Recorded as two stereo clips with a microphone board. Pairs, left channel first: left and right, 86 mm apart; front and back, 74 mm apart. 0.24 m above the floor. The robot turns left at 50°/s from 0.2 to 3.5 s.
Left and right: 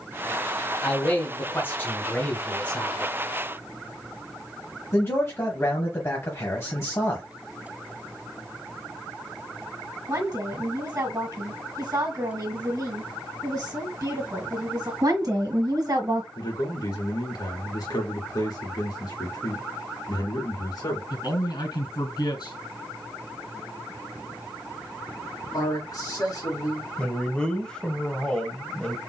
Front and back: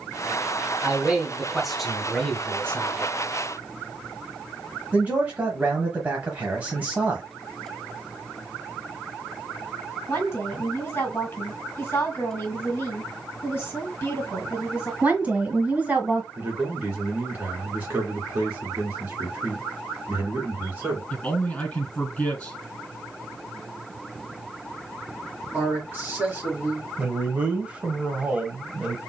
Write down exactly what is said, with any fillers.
I weighed the question gravely aside. Then George got round at the back of Harris and saw it. One day, when he was out walking, he saw a girl named Lily, who was so beautiful that he was... One day, when he was out walking... Peter Gomez, in the meantime, discovered the place of Vincent's retreat and had written her so. If only I can forget... are excessively... When removed from her home and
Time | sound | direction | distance
0.8 | a man speaking | 135° left | 1.3 m
4.9 | a man speaking | 125° left | 1.1 m
10.1 | a woman speaking | 55° right | 1.8 m
15.0 | a woman speaking | 115° right | 1.5 m
16.4 | a man speaking | 115° left | 2.5 m
21.1 | a man speaking | 75° left | 2.5 m
25.5 | a man speaking | 120° left | 2.5 m
27.0 | a man speaking | 145° left | 1.1 m